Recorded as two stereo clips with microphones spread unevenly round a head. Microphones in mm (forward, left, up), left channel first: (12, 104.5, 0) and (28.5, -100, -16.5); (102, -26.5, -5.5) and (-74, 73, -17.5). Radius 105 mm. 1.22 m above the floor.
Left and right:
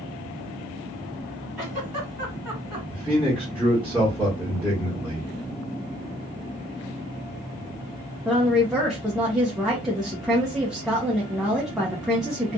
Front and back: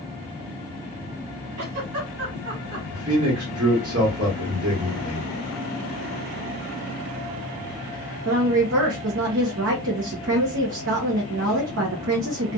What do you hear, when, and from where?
1.6 s a giggle: 165° right, 1.9 m
2.9 s a man speaking: 170° right, 1.3 m
8.2 s a woman speaking: 175° right, 0.7 m